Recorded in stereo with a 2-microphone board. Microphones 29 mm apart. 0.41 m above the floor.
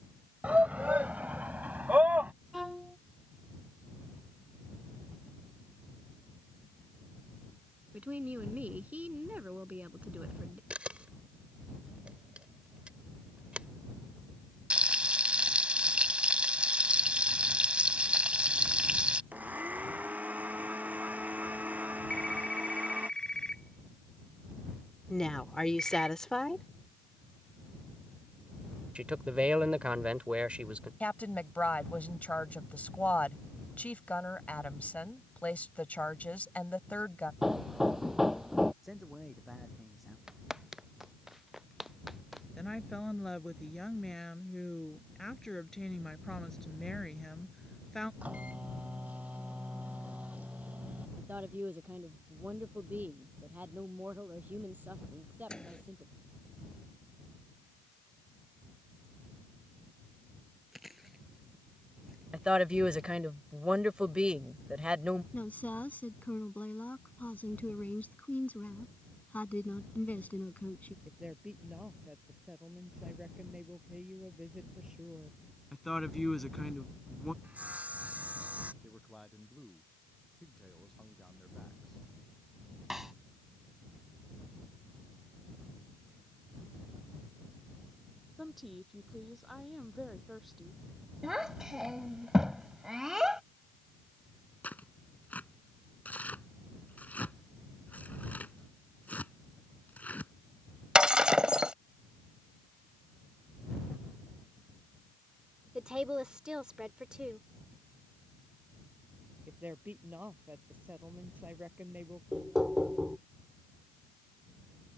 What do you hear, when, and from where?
0.4 s a shout: 55° right (ahead or behind); by 2.3 s 70° right (ahead or behind)
2.5 s a violin: 10° right (ahead or behind)
7.9 s a woman speaking: 60° right (ahead or behind)
10.7 s a camera shutter: 45° right (ahead or behind)
14.7 s frying: 45° right (ahead or behind)
19.3 s a blender: 65° right (ahead or behind)
22.1 s a phone ringing: 25° left (ahead or behind)
25.1 s a woman speaking: 20° left (ahead or behind)
28.9 s a man speaking: 45° right (ahead or behind)
31.0 s a woman speaking: 60° left (ahead or behind)
37.4 s hammering: 10° right (ahead or behind)
38.8 s a man speaking: 5° right (ahead or behind)
40.3 s footsteps: 20° right (ahead or behind); by 42.5 s 5° right (ahead or behind)
42.6 s a woman speaking: 15° left (ahead or behind)
48.2 s a microwave: 55° right (ahead or behind)
51.2 s a woman speaking: 85° right
55.5 s a microwave: 30° left (ahead or behind)
60.7 s chewing: 5° right (ahead or behind)
62.3 s a woman speaking: 35° right (ahead or behind)
65.3 s a woman speaking: 65° left (ahead or behind)
71.0 s a woman speaking: 25° right (ahead or behind)
75.7 s a woman speaking: 5° left (ahead or behind)
77.4 s sawing: 60° right (ahead or behind)
78.8 s a man speaking: 10° left (ahead or behind)
82.9 s a snare drum: 10° right (ahead or behind)
88.4 s a woman speaking: centre (ahead or behind)
91.2 s a child speaking: 20° right (ahead or behind)
94.6 s tearing paper: 65° left (ahead or behind)
101.0 s breaking glass: 35° right (ahead or behind)
105.8 s a woman speaking: 30° right (ahead or behind)
109.5 s a woman speaking: 85° right
112.3 s knocking: 20° right (ahead or behind)